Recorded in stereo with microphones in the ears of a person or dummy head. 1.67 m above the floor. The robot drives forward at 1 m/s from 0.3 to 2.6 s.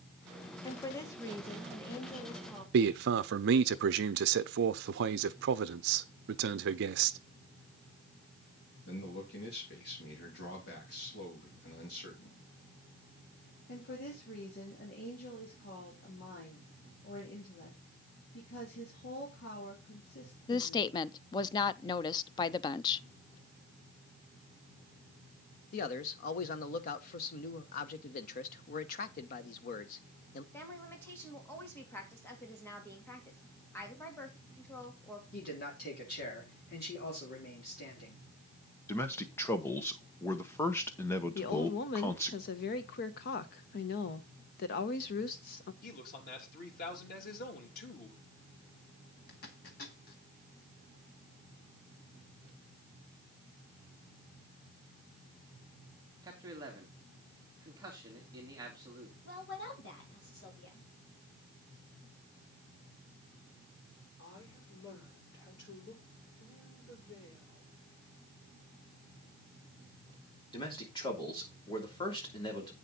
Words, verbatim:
And for this reason an angel is called. Be it far from me to presume to set forth the ways of providence, returned her guest. Then the look in his face made her draw back slowly and uncertain. And for this reason an angel is called a mind, or an intellect, because his whole power consists. This statement was not noticed by the bench. The others, always on the lookout for some new object of interest, were attracted by these words. And family limitation will always be practiced as it is now being practiced, either by birth control or... He did not take a chair, and she also remained standing. Domestic troubles were the first inevitable The old woman consequence. Has a very queer cock, I know, that always roosts... Up. He looks on that three thousand as his own, too. Chapter eleven. Concussion in the absolute. Well, what of that, Sylvia? I have learned how to look through the veil. Domestic troubles were the first inevitable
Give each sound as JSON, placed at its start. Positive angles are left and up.
{"t": 0.6, "sound": "a woman speaking", "side_deg": 25, "distance_m": 1.4}
{"t": 2.7, "sound": "a man speaking", "side_deg": -75, "distance_m": 0.7}
{"t": 8.9, "sound": "a man speaking", "side_deg": 65, "distance_m": 3.0}
{"t": 13.7, "sound": "a woman speaking", "side_deg": 65, "distance_m": 3.0}
{"t": 20.5, "sound": "a woman speaking", "side_deg": 25, "distance_m": 0.6}
{"t": 25.7, "sound": "a man speaking", "side_deg": 55, "distance_m": 1.0}
{"t": 30.5, "sound": "a woman speaking", "side_deg": 15, "distance_m": 2.5}
{"t": 35.3, "sound": "a man speaking", "side_deg": 65, "distance_m": 3.5}
{"t": 38.9, "sound": "a man speaking", "side_deg": 15, "distance_m": 1.0}
{"t": 41.4, "sound": "a woman speaking", "side_deg": 60, "distance_m": 1.1}
{"t": 45.8, "sound": "a man speaking", "side_deg": 60, "distance_m": 3.0}
{"t": 49.3, "sound": "a zipper", "side_deg": 65, "distance_m": 1.8}
{"t": 56.2, "sound": "a man speaking", "side_deg": -20, "distance_m": 2.5}
{"t": 59.2, "sound": "a woman speaking", "side_deg": 70, "distance_m": 3.5}
{"t": 64.2, "sound": "a woman speaking", "side_deg": 80, "distance_m": 6.5}
{"t": 70.5, "sound": "a man speaking", "side_deg": 30, "distance_m": 3.0}